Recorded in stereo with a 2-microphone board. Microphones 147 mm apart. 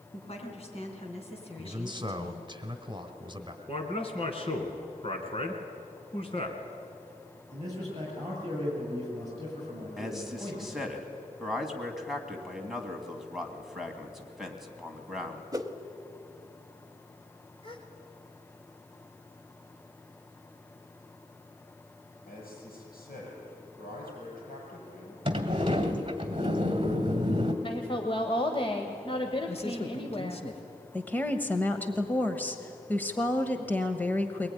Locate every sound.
0.1 s a woman speaking: 45° left (ahead or behind), 4 m
1.6 s a man speaking: 30° right (ahead or behind), 1.7 m
3.7 s a man speaking: 40° left (ahead or behind), 3 m
7.5 s a man speaking: 30° right (ahead or behind), 8 m
10.0 s a man speaking: 5° right (ahead or behind), 2.5 m
15.5 s a whoosh: 25° right (ahead or behind), 1.2 m
17.6 s a gasp: 35° left (ahead or behind), 2.0 m
22.3 s a man speaking: 75° left (ahead or behind), 8 m
25.2 s a sliding door: 35° right (ahead or behind), 2 m
27.6 s a woman speaking: 35° left (ahead or behind), 1.7 m
29.5 s a man speaking: 45° left (ahead or behind), 1.5 m
30.9 s a woman speaking: 10° left (ahead or behind), 1.2 m